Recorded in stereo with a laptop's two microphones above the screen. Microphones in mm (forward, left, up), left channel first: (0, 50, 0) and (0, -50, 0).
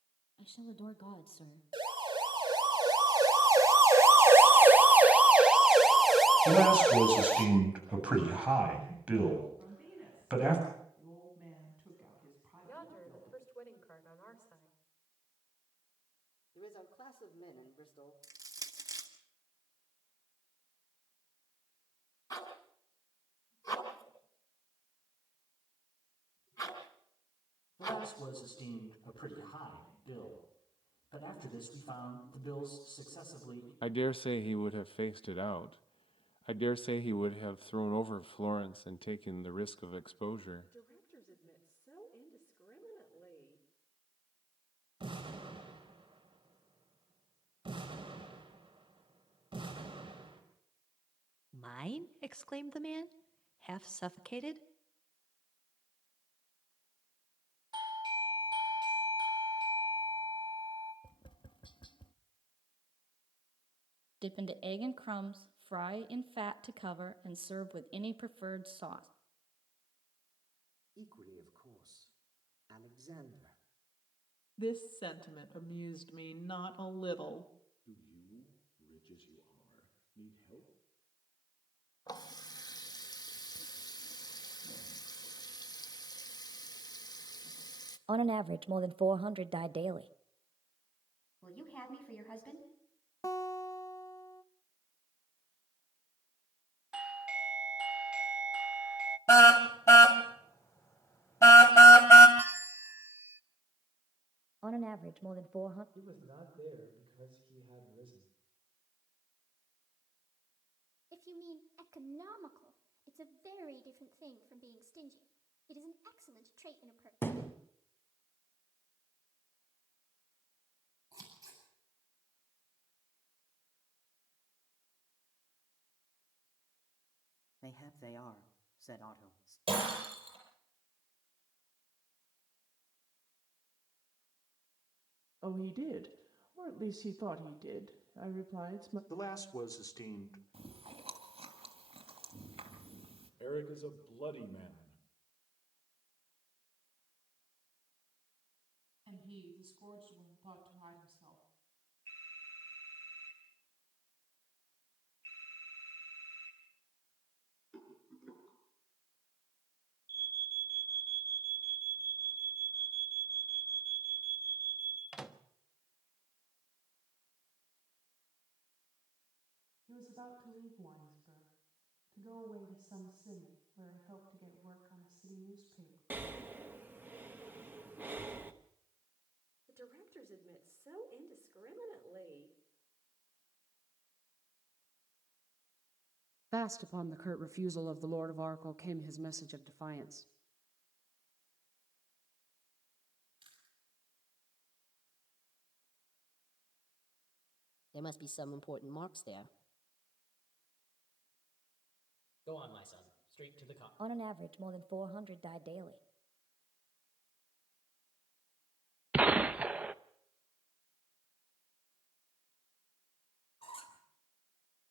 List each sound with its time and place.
0.4 s a woman speaking: 70° left (ahead or behind), 1.8 m
1.7 s a siren: 55° right (ahead or behind), 3 m; by 7.5 s 15° left (ahead or behind), 2.5 m
6.5 s a man speaking: 15° right (ahead or behind), 8 m
9.6 s a woman speaking: 15° right (ahead or behind), 7.5 m
12.6 s a woman speaking: 20° left (ahead or behind), 3.5 m
16.6 s a man speaking: 65° left (ahead or behind), 3 m
18.2 s crushing: 35° right (ahead or behind), 1.6 m
22.3 s a zipper: 35° left (ahead or behind), 3.5 m
27.8 s a man speaking: 55° left (ahead or behind), 8.5 m
33.8 s a man speaking: 65° left (ahead or behind), 0.7 m
40.6 s a woman speaking: 20° left (ahead or behind), 2.5 m
45.0 s an explosion: 55° right (ahead or behind), 4 m
51.5 s a woman speaking: 10° left (ahead or behind), 0.7 m
57.7 s a doorbell: 50° right (ahead or behind), 2 m
61.0 s tapping: 55° left (ahead or behind), 0.6 m
64.2 s a woman speaking: 60° right (ahead or behind), 1.0 m
71.0 s a man speaking: 40° right (ahead or behind), 1.8 m
74.6 s a woman speaking: 55° left (ahead or behind), 1.7 m
77.8 s a man speaking: 50° left (ahead or behind), 9.5 m
82.1 s a running tap: 40° left (ahead or behind), 0.8 m
88.1 s a woman speaking: 65° right (ahead or behind), 0.7 m
91.4 s a woman speaking: 15° left (ahead or behind), 7 m
93.2 s a guitar: 35° left (ahead or behind), 0.7 m
96.9 s a doorbell: 10° right (ahead or behind), 0.6 m
99.3 s a car horn: 30° left (ahead or behind), 2.5 m
102.4 s a bell: 25° right (ahead or behind), 0.6 m
104.6 s a woman speaking: 10° right (ahead or behind), 1.1 m
106.0 s a man speaking: 60° right (ahead or behind), 4 m
111.1 s a woman speaking: 30° right (ahead or behind), 2.5 m
117.2 s a thud: 20° left (ahead or behind), 1.5 m
121.1 s scissors: 40° right (ahead or behind), 8.5 m
127.6 s a man speaking: 35° left (ahead or behind), 1.8 m
129.7 s breaking glass: 60° right (ahead or behind), 8 m
135.4 s a woman speaking: 40° right (ahead or behind), 1.6 m
139.1 s a man speaking: 35° left (ahead or behind), 2.5 m
140.5 s chewing: 80° right, 2.5 m
143.4 s a man speaking: 70° left (ahead or behind), 3 m
149.1 s a woman speaking: 65° right (ahead or behind), 8.5 m
152.1 s a phone ringing: 30° left (ahead or behind), 9.5 m
157.7 s a rattle: 5° left (ahead or behind), 7.5 m
160.1 s an alarm: 30° left (ahead or behind), 2.5 m
165.1 s a microwave: 5° right (ahead or behind), 1.3 m
169.9 s a woman speaking: 45° right (ahead or behind), 6 m
176.1 s breathing: 20° right (ahead or behind), 1.2 m
179.7 s a woman speaking: 25° right (ahead or behind), 4 m
186.5 s a woman speaking: 30° right (ahead or behind), 0.7 m
193.4 s chewing: 60° right (ahead or behind), 7.5 m
197.9 s a woman speaking: 55° left (ahead or behind), 0.6 m
202.5 s a man speaking: 60° left (ahead or behind), 4.5 m
204.0 s a woman speaking: 65° right (ahead or behind), 0.9 m
209.1 s a gunshot: 15° right (ahead or behind), 0.9 m
213.6 s a squeak: 70° left (ahead or behind), 3 m